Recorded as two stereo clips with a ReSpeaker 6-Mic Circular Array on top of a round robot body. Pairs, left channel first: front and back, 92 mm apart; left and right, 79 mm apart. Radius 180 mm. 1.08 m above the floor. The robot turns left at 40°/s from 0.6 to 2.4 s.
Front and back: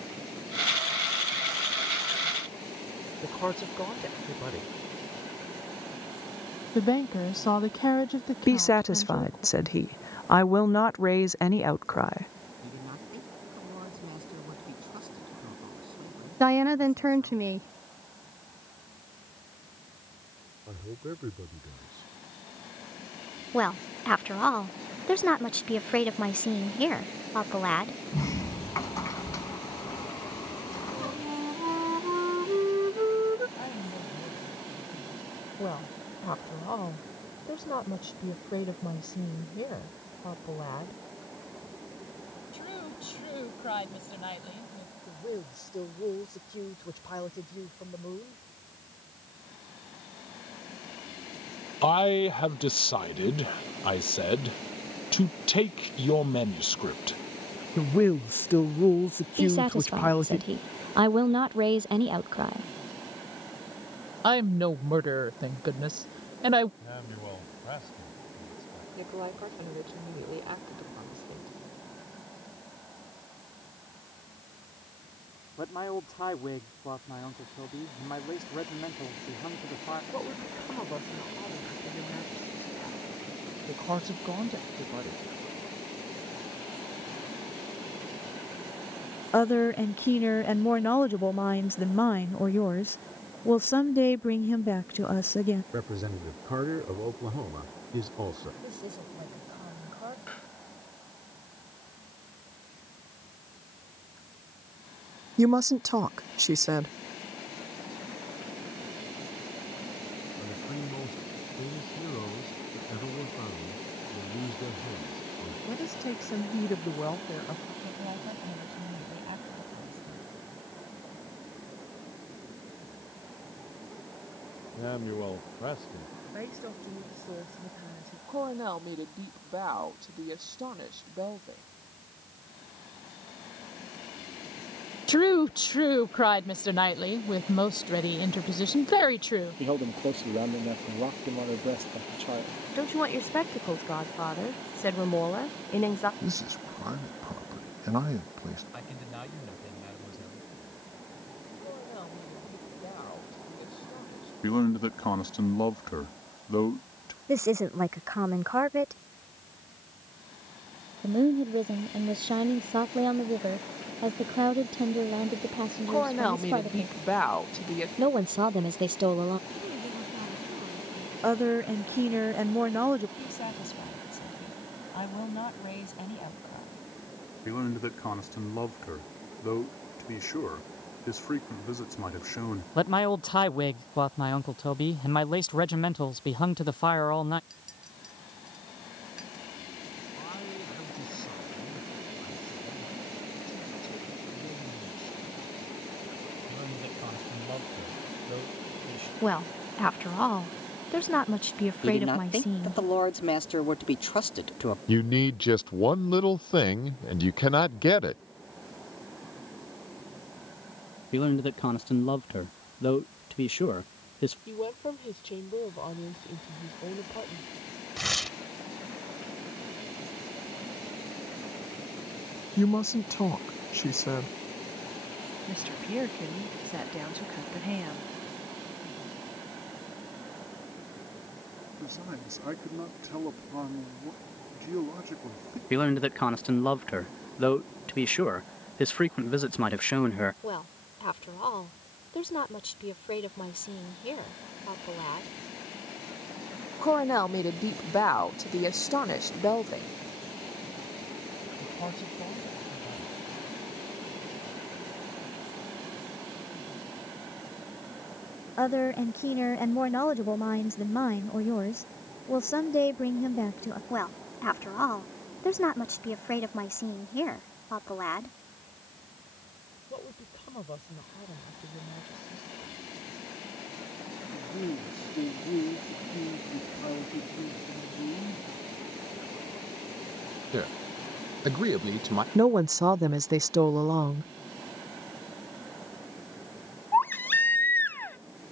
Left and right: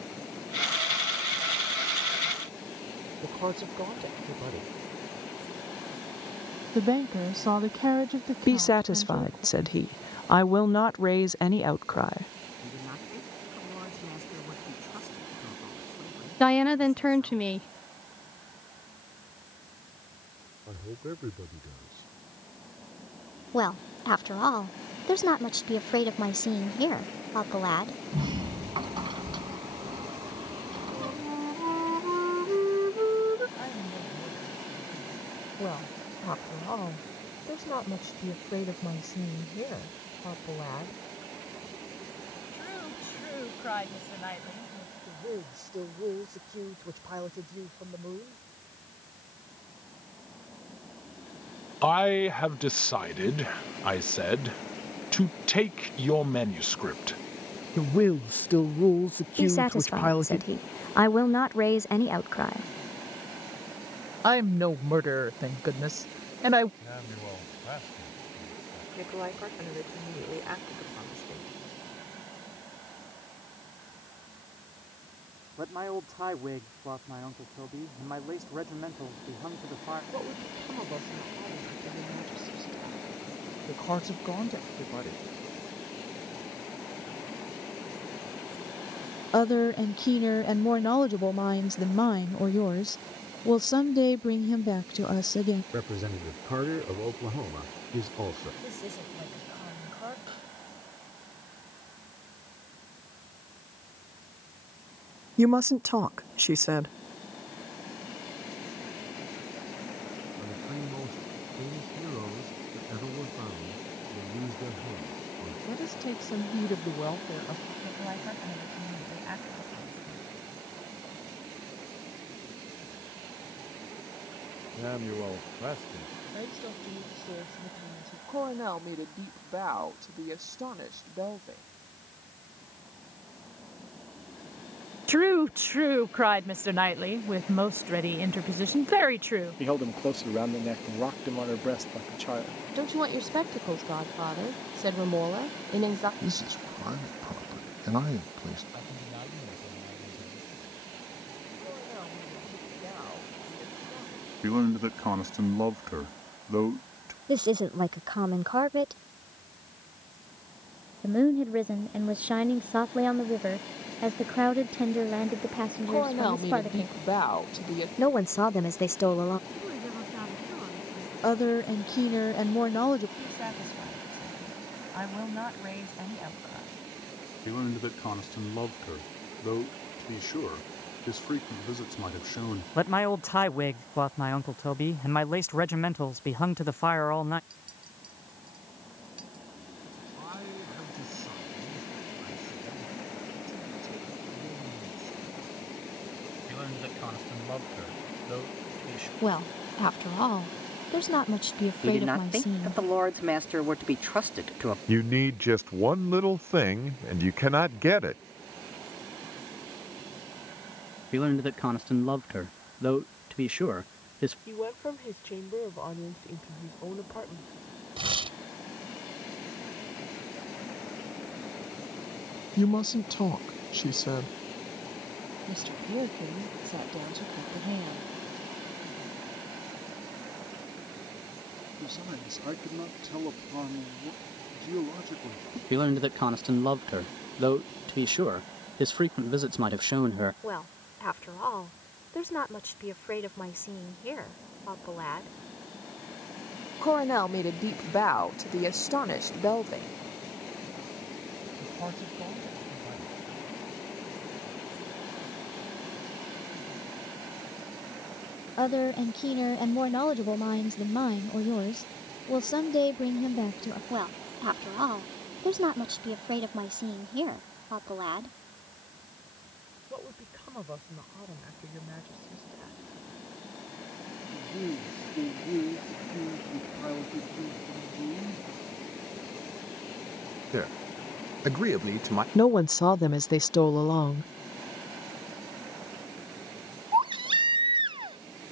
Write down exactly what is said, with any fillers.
The cards have gone to everybody. The banker saw the carriage of the Count. Be satisfied, said he. I will not raise any outcry. Diana then turned to me. I hope everybody does. Well, after all, there's not much to be afraid of my seeing here, Uncle Lad. Well, after all, there's not much to be afraid of my seeing here, Uncle Lad. True, true, cried Mister Knightley. The Whig still rules the cubes which piloted you from the moon? I have decided, I said, to take your manuscript. The will still rules the cubes which piloted... said he. I will not raise any outcry. I'm no murderer, thank goodness, and I... Samuel Raskin. Nikolai Parfenovich immediately acted upon the statement. Let my old tie wig, quoth my Uncle Toby, and my laced regimentals be hung to the fire. What would become of us in Holland after your Majesty's death? The cards have gone to everybody. Other and keener and more knowledgeable minds than mine or yours will someday bring him back to us again. Representative Carter of Oklahoma is also. This isn't like a common card. You mustn't talk, she said. Are the three most famous heroes that ever were found will lose their heads on it. Let us take some heed of the welfare of her. Nikolai Parfenovich immediately acted upon the statement. Samuel Raskin. Based off Geneva source and apparent. Coronel made a deep bow to the astonished Belvane. True, true, cried Mister Knightley, with most ready interposition. Very true. He held him closer round the neck and rocked him on her breast like a child. Don't you want your spectacles, godfather? Said Romola, in anxiety. This is private property, and I have placed... I can deny you nothing, mademoiselle. Coronel made a deep bow to the astonished... We learned that Coniston loved her, though... This isn't like a common carpet. The moon had risen and was shining softly on the river as the crowded tender landed the passengers Coronel from the Spartacus. Made a deep bow to the... No one saw them as they stole along. Other and keener and more knowledgeable... Be satisfied, said he. I will not raise any outcry. We learned that Coniston loved her, though, to be sure, his frequent visits might have shown... Let my old tie wig, quoth my Uncle Toby, and my laced regimentals be hung to the fire all night. I have decided, I said, to take your manuscript. We learned that Coniston loved her, though, to be sure... Well, after all, there's not much to be afraid of my seeing. You did not think that the Lord's Master were to be trusted to a... You need just one little thing, and you cannot get it. We learned that Coniston loved her, though, to be sure, his... He went from his chamber of audience into his own apartment. You mustn't talk, she said. Mister Pierkin sat down to cut the ham. Besides, I could not tell upon what geological... We learned that Coniston loved her, though, to be sure, his frequent visits might have shown her... Well, after all, there's not much to be afraid of my seeing here, Uncle Lad. Coronel made a deep bow to the astonished Belvane. The cards have gone to everybody. Other and keener and more knowledgeable minds than mine or yours will someday bring him back to us. Well, after all, there's not much to be afraid of my seeing here, Uncle Lad. What would become of us in the autumn after your Majesty's death? The Whig still rules the cubes which piloted you from the moon? Sure. Agreeably to my... No one saw them as they stole along.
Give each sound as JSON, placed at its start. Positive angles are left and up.
{"t": 3.2, "sound": "a woman speaking", "azimuth_deg": -80}
{"t": 6.8, "sound": "a woman speaking", "azimuth_deg": -50}
{"t": 8.5, "sound": "a woman speaking", "azimuth_deg": 55}
{"t": 12.6, "sound": "a man speaking", "azimuth_deg": -145}
{"t": 16.4, "sound": "a woman speaking", "azimuth_deg": 155}
{"t": 20.7, "sound": "a man speaking", "azimuth_deg": -130}
{"t": 23.5, "sound": "a woman speaking", "azimuth_deg": 75}
{"t": 28.1, "sound": "a sliding door", "azimuth_deg": -60}
{"t": 30.9, "sound": "a flute", "azimuth_deg": -130}
{"t": 33.6, "sound": "a woman speaking", "azimuth_deg": 40}
{"t": 35.6, "sound": "a woman speaking", "azimuth_deg": 45}
{"t": 42.5, "sound": "a woman speaking", "azimuth_deg": 25}
{"t": 45.1, "sound": "a man speaking", "azimuth_deg": -45}
{"t": 51.8, "sound": "a man speaking", "azimuth_deg": 15}
{"t": 57.8, "sound": "a man speaking", "azimuth_deg": 45}
{"t": 59.4, "sound": "a woman speaking", "azimuth_deg": 145}
{"t": 64.2, "sound": "a woman speaking", "azimuth_deg": -140}
{"t": 66.8, "sound": "a man speaking", "azimuth_deg": 40}
{"t": 69.0, "sound": "a woman speaking", "azimuth_deg": -150}
{"t": 75.6, "sound": "a man speaking", "azimuth_deg": -45}
{"t": 80.1, "sound": "a woman speaking", "azimuth_deg": -70}
{"t": 83.7, "sound": "a woman speaking", "azimuth_deg": 135}
{"t": 89.3, "sound": "a woman speaking", "azimuth_deg": 65}
{"t": 95.7, "sound": "a man speaking", "azimuth_deg": -135}
{"t": 98.6, "sound": "a woman speaking", "azimuth_deg": -140}
{"t": 100.3, "sound": "a pop", "azimuth_deg": -75}
{"t": 105.4, "sound": "a woman speaking", "azimuth_deg": -140}
{"t": 110.4, "sound": "a man speaking", "azimuth_deg": -40}
{"t": 115.7, "sound": "a woman speaking", "azimuth_deg": 55}
{"t": 117.8, "sound": "a woman speaking", "azimuth_deg": -160}
{"t": 124.8, "sound": "a man speaking", "azimuth_deg": -40}
{"t": 126.3, "sound": "a woman speaking", "azimuth_deg": -120}
{"t": 128.3, "sound": "a woman speaking", "azimuth_deg": -135}
{"t": 135.1, "sound": "a woman speaking", "azimuth_deg": -30}
{"t": 139.6, "sound": "a man speaking", "azimuth_deg": 180}
{"t": 142.8, "sound": "a woman speaking", "azimuth_deg": -65}
{"t": 146.2, "sound": "a man speaking", "azimuth_deg": -125}
{"t": 148.7, "sound": "a man speaking", "azimuth_deg": -95}
{"t": 151.6, "sound": "a woman speaking", "azimuth_deg": -30}
{"t": 154.4, "sound": "a man speaking", "azimuth_deg": -40}
{"t": 157.3, "sound": "a woman speaking", "azimuth_deg": -120}
{"t": 161.0, "sound": "a woman speaking", "azimuth_deg": -160}
{"t": 165.9, "sound": "a woman speaking", "azimuth_deg": 80}
{"t": 168.0, "sound": "a woman speaking", "azimuth_deg": 145}
{"t": 169.5, "sound": "a woman speaking", "azimuth_deg": -160}
{"t": 171.2, "sound": "a woman speaking", "azimuth_deg": 120}
{"t": 173.2, "sound": "a woman speaking", "azimuth_deg": -20}
{"t": 177.4, "sound": "a man speaking", "azimuth_deg": 55}
{"t": 182.8, "sound": "a man speaking", "azimuth_deg": 35}
{"t": 187.5, "sound": "a clink", "azimuth_deg": -100}
{"t": 190.2, "sound": "a man speaking", "azimuth_deg": -40}
{"t": 196.5, "sound": "a man speaking", "azimuth_deg": -170}
{"t": 199.2, "sound": "a woman speaking", "azimuth_deg": 75}
{"t": 201.8, "sound": "a man speaking", "azimuth_deg": -20}
{"t": 204.9, "sound": "a man speaking", "azimuth_deg": -30}
{"t": 211.1, "sound": "a man speaking", "azimuth_deg": -15}
{"t": 214.5, "sound": "a woman speaking", "azimuth_deg": 25}
{"t": 218.0, "sound": "tearing paper", "azimuth_deg": -90}
{"t": 222.6, "sound": "a woman speaking", "azimuth_deg": 60}
{"t": 225.5, "sound": "a woman speaking", "azimuth_deg": -105}
{"t": 231.8, "sound": "a man speaking", "azimuth_deg": -120}
{"t": 235.7, "sound": "a man speaking", "azimuth_deg": -75}
{"t": 240.4, "sound": "a woman speaking", "azimuth_deg": 25}
{"t": 246.8, "sound": "a woman speaking", "azimuth_deg": 45}
{"t": 251.6, "sound": "a woman speaking", "azimuth_deg": -35}
{"t": 258.6, "sound": "a woman speaking", "azimuth_deg": 65}
{"t": 263.9, "sound": "a woman speaking", "azimuth_deg": -65}
{"t": 269.9, "sound": "a woman speaking", "azimuth_deg": -15}
{"t": 274.3, "sound": "a man speaking", "azimuth_deg": 15}
{"t": 280.5, "sound": "a man speaking", "azimuth_deg": -140}
{"t": 282.4, "sound": "a woman speaking", "azimuth_deg": 130}
{"t": 286.9, "sound": "a baby crying", "azimuth_deg": -70}